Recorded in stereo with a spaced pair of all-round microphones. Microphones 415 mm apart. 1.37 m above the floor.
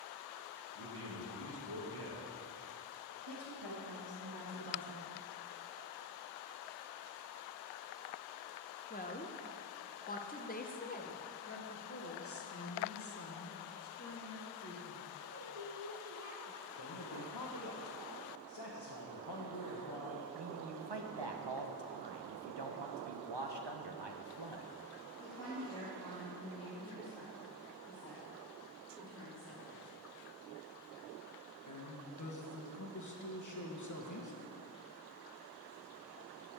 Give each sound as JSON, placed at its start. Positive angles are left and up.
{"t": 0.8, "sound": "a man speaking", "side_deg": -70, "distance_m": 2.0}
{"t": 3.3, "sound": "a woman speaking", "side_deg": -80, "distance_m": 2.0}
{"t": 8.9, "sound": "a woman speaking", "side_deg": 20, "distance_m": 0.8}
{"t": 11.5, "sound": "a woman speaking", "side_deg": 35, "distance_m": 1.2}
{"t": 15.2, "sound": "a woman speaking", "side_deg": -60, "distance_m": 1.1}
{"t": 16.8, "sound": "a man speaking", "side_deg": 60, "distance_m": 0.9}
{"t": 20.4, "sound": "a man speaking", "side_deg": -75, "distance_m": 0.8}
{"t": 25.2, "sound": "a woman speaking", "side_deg": 5, "distance_m": 2.5}
{"t": 31.7, "sound": "a man speaking", "side_deg": 45, "distance_m": 1.2}